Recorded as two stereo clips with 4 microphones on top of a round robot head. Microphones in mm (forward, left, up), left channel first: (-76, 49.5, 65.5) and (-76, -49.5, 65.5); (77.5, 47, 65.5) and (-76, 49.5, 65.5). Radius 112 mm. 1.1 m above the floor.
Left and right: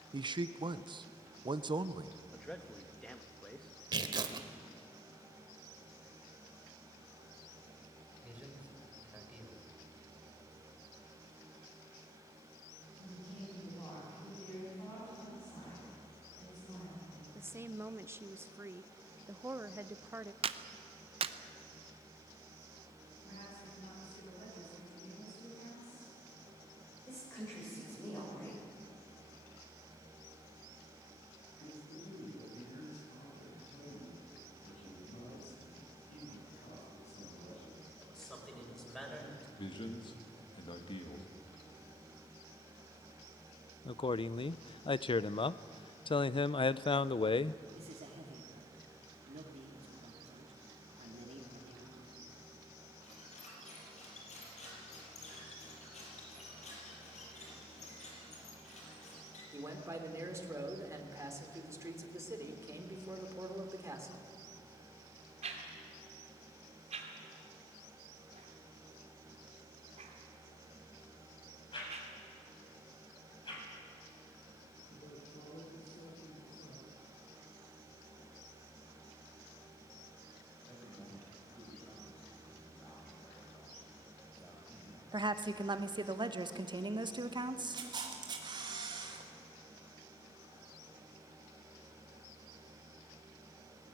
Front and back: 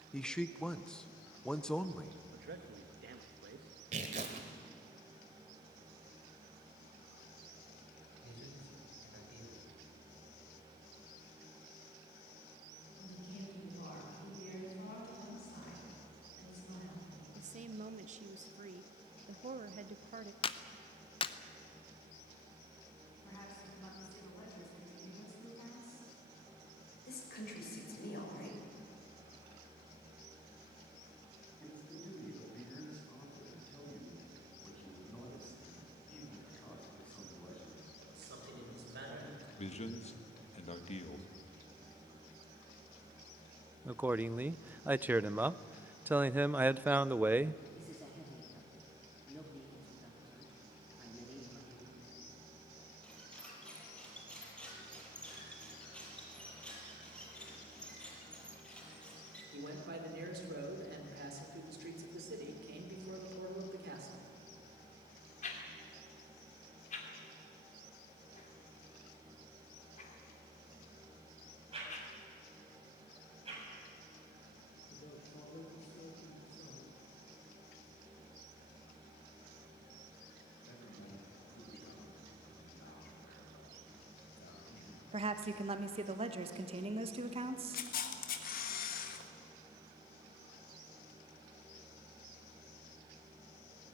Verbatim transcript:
He shrieked once, once only. A dreadfully damp place. The same moment she was free, the horror had departed. This country suits me all right. Something in this manner. Visions and ideals. Accordingly, I cheered him up, telling him I had found a way. This is a heavy one. Nobody is I'm ready. He went by the nearest road and, passing through the streets of the city, came before the portal of the castle. Perhaps you can let me see the ledgers containing those two accounts?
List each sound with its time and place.
0.1 s a man speaking: 85° right, 0.8 m
2.3 s a man speaking: 175° left, 1.2 m
3.9 s tearing paper: 130° right, 1.3 m
8.2 s a man speaking: 165° right, 4.5 m
13.0 s a woman speaking: 20° left, 8.5 m
17.4 s a woman speaking: 155° right, 0.7 m
20.4 s a clap: 60° right, 0.6 m
23.2 s a woman speaking: 65° left, 10 m
27.1 s a woman speaking: 15° left, 6 m
31.6 s a man speaking: 80° left, 8 m
38.0 s a man speaking: 175° left, 6.5 m
39.6 s a man speaking: 45° left, 1.7 m
43.9 s a man speaking: 105° left, 0.6 m
47.8 s a man speaking: 95° right, 2.5 m
53.0 s a squeak: 80° left, 6 m
59.5 s a man speaking: 150° right, 3 m
65.4 s a whoosh: 55° right, 2 m
71.7 s a whoosh: 130° left, 7.5 m
74.9 s a woman speaking: 45° left, 3 m
80.6 s a man speaking: 10° left, 6.5 m
85.1 s a woman speaking: 130° right, 1.5 m
87.7 s a camera shutter: 35° right, 1.4 m